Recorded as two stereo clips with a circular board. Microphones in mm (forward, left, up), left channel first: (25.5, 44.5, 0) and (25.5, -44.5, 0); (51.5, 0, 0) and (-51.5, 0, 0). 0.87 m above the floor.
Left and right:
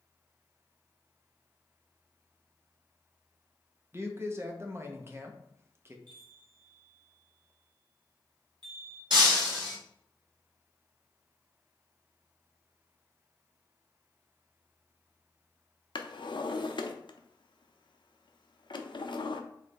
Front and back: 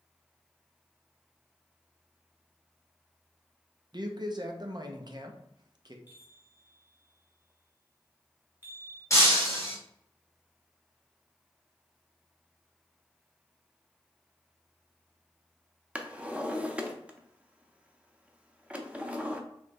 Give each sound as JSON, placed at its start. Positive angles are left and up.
{"t": 3.9, "sound": "a man speaking", "azimuth_deg": -145, "distance_m": 0.7}
{"t": 6.1, "sound": "a chime", "azimuth_deg": -110, "distance_m": 2.0}
{"t": 9.1, "sound": "breaking glass", "azimuth_deg": -60, "distance_m": 1.7}
{"t": 15.9, "sound": "a drawer", "azimuth_deg": 105, "distance_m": 0.6}